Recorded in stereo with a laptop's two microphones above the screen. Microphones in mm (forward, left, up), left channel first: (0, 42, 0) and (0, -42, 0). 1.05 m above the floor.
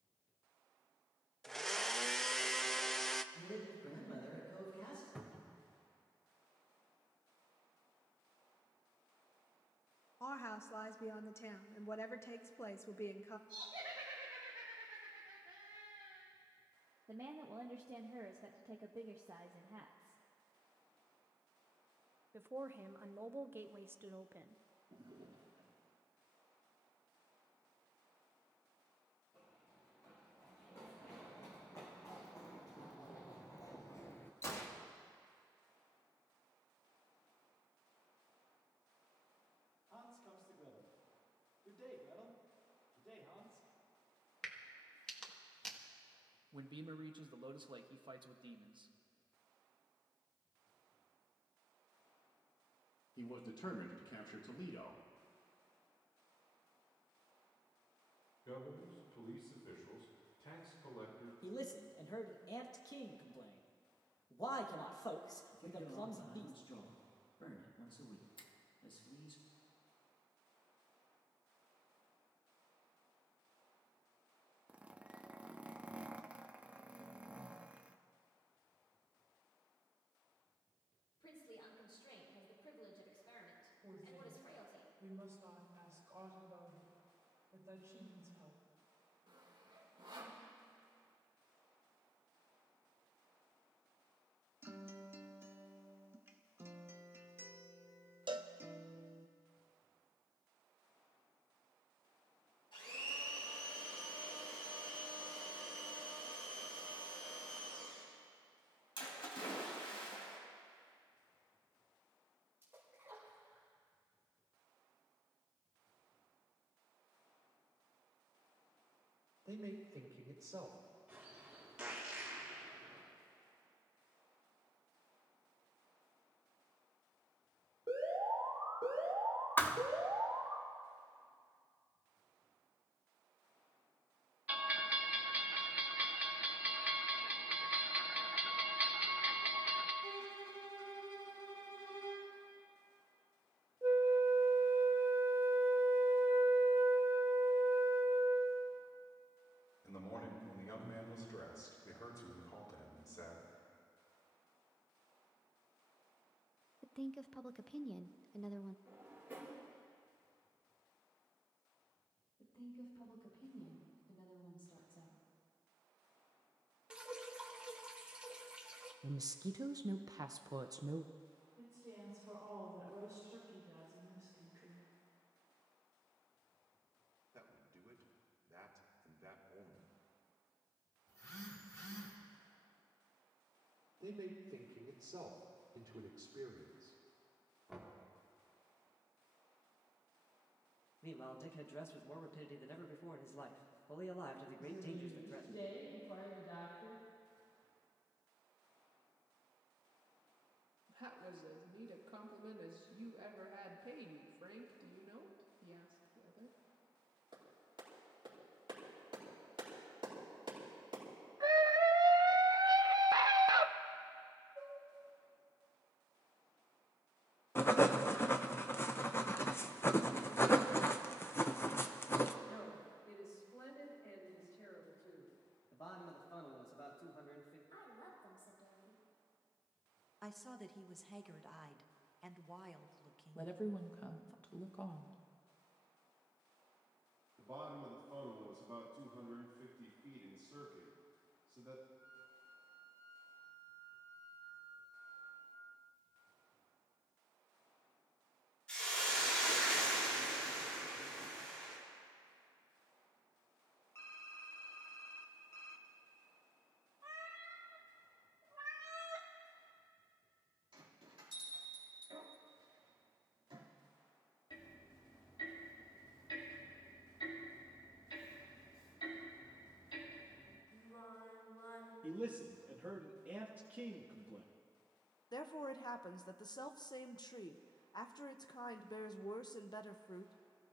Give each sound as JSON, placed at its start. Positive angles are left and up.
{"t": 1.4, "sound": "a blender", "side_deg": 5, "distance_m": 0.6}
{"t": 3.3, "sound": "a man speaking", "side_deg": 70, "distance_m": 6.5}
{"t": 5.2, "sound": "a cupboard door", "side_deg": -5, "distance_m": 1.3}
{"t": 10.2, "sound": "a woman speaking", "side_deg": 35, "distance_m": 0.9}
{"t": 13.5, "sound": "laughter", "side_deg": -60, "distance_m": 1.3}
{"t": 17.1, "sound": "a woman speaking", "side_deg": -35, "distance_m": 0.8}
{"t": 22.3, "sound": "a woman speaking", "side_deg": -25, "distance_m": 0.5}
{"t": 24.9, "sound": "a drawer", "side_deg": -80, "distance_m": 4.5}
{"t": 29.3, "sound": "running footsteps", "side_deg": 40, "distance_m": 7.5}
{"t": 34.4, "sound": "a gunshot", "side_deg": 35, "distance_m": 0.9}
{"t": 39.9, "sound": "a man speaking", "side_deg": 5, "distance_m": 3.0}
{"t": 44.4, "sound": "a crack", "side_deg": 10, "distance_m": 1.7}
{"t": 46.5, "sound": "a man speaking", "side_deg": -65, "distance_m": 1.0}
{"t": 53.2, "sound": "a man speaking", "side_deg": 55, "distance_m": 1.4}
{"t": 58.5, "sound": "a man speaking", "side_deg": 65, "distance_m": 4.5}
{"t": 61.4, "sound": "a man speaking", "side_deg": 50, "distance_m": 1.4}
{"t": 65.5, "sound": "a man speaking", "side_deg": 75, "distance_m": 1.7}
{"t": 68.4, "sound": "a finger snap", "side_deg": 80, "distance_m": 1.0}
{"t": 74.7, "sound": "a zipper", "side_deg": -15, "distance_m": 0.5}
{"t": 81.2, "sound": "a woman speaking", "side_deg": 65, "distance_m": 4.5}
{"t": 83.8, "sound": "a woman speaking", "side_deg": -35, "distance_m": 5.5}
{"t": 89.3, "sound": "sawing", "side_deg": -90, "distance_m": 2.5}
{"t": 94.6, "sound": "a guitar", "side_deg": -25, "distance_m": 1.0}
{"t": 98.3, "sound": "a cowbell", "side_deg": -70, "distance_m": 0.7}
{"t": 102.7, "sound": "a blender", "side_deg": 80, "distance_m": 5.0}
{"t": 109.0, "sound": "a splash", "side_deg": 85, "distance_m": 4.0}
{"t": 112.6, "sound": "a splash", "side_deg": -30, "distance_m": 5.0}
{"t": 119.5, "sound": "a man speaking", "side_deg": -45, "distance_m": 3.0}
{"t": 121.1, "sound": "a bird", "side_deg": -15, "distance_m": 7.0}
{"t": 127.9, "sound": "an alarm", "side_deg": -55, "distance_m": 1.9}
{"t": 129.6, "sound": "a thud", "side_deg": 20, "distance_m": 0.6}
{"t": 134.5, "sound": "a bell", "side_deg": -15, "distance_m": 1.3}
{"t": 140.0, "sound": "a violin", "side_deg": 50, "distance_m": 4.5}
{"t": 143.8, "sound": "a flute", "side_deg": -30, "distance_m": 0.7}
{"t": 149.8, "sound": "a man speaking", "side_deg": 50, "distance_m": 4.0}
{"t": 156.8, "sound": "a woman speaking", "side_deg": 10, "distance_m": 0.5}
{"t": 158.8, "sound": "a drawer", "side_deg": -20, "distance_m": 5.5}
{"t": 162.4, "sound": "a woman speaking", "side_deg": 85, "distance_m": 6.0}
{"t": 166.9, "sound": "dripping", "side_deg": -10, "distance_m": 1.2}
{"t": 169.0, "sound": "a woman speaking", "side_deg": -45, "distance_m": 0.7}
{"t": 171.6, "sound": "a woman speaking", "side_deg": -30, "distance_m": 4.5}
{"t": 177.3, "sound": "a man speaking", "side_deg": -40, "distance_m": 2.5}
{"t": 181.1, "sound": "a phone buzzing", "side_deg": 40, "distance_m": 2.5}
{"t": 184.0, "sound": "a man speaking", "side_deg": -60, "distance_m": 3.5}
{"t": 187.7, "sound": "knocking", "side_deg": -5, "distance_m": 2.0}
{"t": 191.0, "sound": "a man speaking", "side_deg": 30, "distance_m": 1.1}
{"t": 194.6, "sound": "a woman speaking", "side_deg": 60, "distance_m": 4.0}
{"t": 200.9, "sound": "a woman speaking", "side_deg": -75, "distance_m": 1.8}
{"t": 207.3, "sound": "a clap", "side_deg": -70, "distance_m": 4.0}
{"t": 211.4, "sound": "a scream", "side_deg": -50, "distance_m": 0.6}
{"t": 214.6, "sound": "dishes clattering", "side_deg": -5, "distance_m": 6.5}
{"t": 217.6, "sound": "writing", "side_deg": 30, "distance_m": 0.5}
{"t": 222.4, "sound": "a woman speaking", "side_deg": 35, "distance_m": 3.5}
{"t": 225.7, "sound": "a man speaking", "side_deg": 45, "distance_m": 1.9}
{"t": 227.7, "sound": "a woman speaking", "side_deg": 70, "distance_m": 6.0}
{"t": 230.2, "sound": "a woman speaking", "side_deg": 0, "distance_m": 1.1}
{"t": 233.3, "sound": "a woman speaking", "side_deg": 20, "distance_m": 1.1}
{"t": 237.4, "sound": "a man speaking", "side_deg": -30, "distance_m": 2.5}
{"t": 242.0, "sound": "a flute", "side_deg": 40, "distance_m": 4.0}
{"t": 248.7, "sound": "a hiss", "side_deg": 10, "distance_m": 3.5}
{"t": 253.9, "sound": "typing on a keyboard", "side_deg": 35, "distance_m": 1.1}
{"t": 257.0, "sound": "a cat meowing", "side_deg": -40, "distance_m": 0.9}
{"t": 260.7, "sound": "a bell", "side_deg": -80, "distance_m": 2.5}
{"t": 264.5, "sound": "ticking", "side_deg": 70, "distance_m": 3.0}
{"t": 270.7, "sound": "singing", "side_deg": 40, "distance_m": 4.5}
{"t": 272.0, "sound": "a man speaking", "side_deg": -20, "distance_m": 1.7}
{"t": 275.3, "sound": "a woman speaking", "side_deg": 55, "distance_m": 0.7}